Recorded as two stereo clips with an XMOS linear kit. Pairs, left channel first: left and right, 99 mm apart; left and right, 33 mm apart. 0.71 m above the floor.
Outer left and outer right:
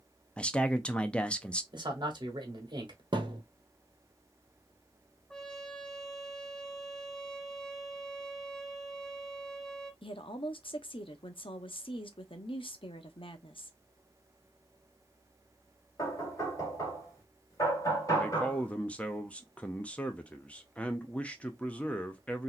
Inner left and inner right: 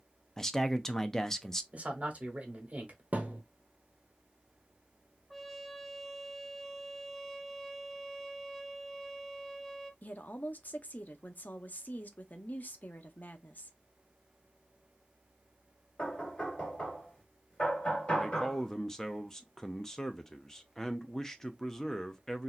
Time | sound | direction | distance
0.4 | a man speaking | 10° left (ahead or behind) | 0.6 m
1.7 | a man speaking | 50° right (ahead or behind) | 1.6 m
3.1 | a thud | 50° right (ahead or behind) | 1.1 m
5.3 | a trumpet | 5° left (ahead or behind) | 0.8 m
10.0 | a woman speaking | 60° left (ahead or behind) | 0.8 m
16.0 | knocking | 35° left (ahead or behind) | 2 m
18.2 | a man speaking | 15° left (ahead or behind) | 0.6 m